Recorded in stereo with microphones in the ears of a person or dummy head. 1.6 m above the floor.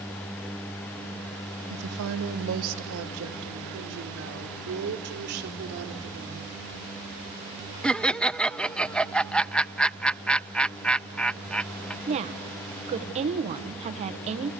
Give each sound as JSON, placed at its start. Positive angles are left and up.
{"t": 1.7, "sound": "a woman speaking", "side_deg": -80, "distance_m": 1.8}
{"t": 7.8, "sound": "laughter", "side_deg": 5, "distance_m": 0.5}
{"t": 12.1, "sound": "a woman speaking", "side_deg": -30, "distance_m": 1.3}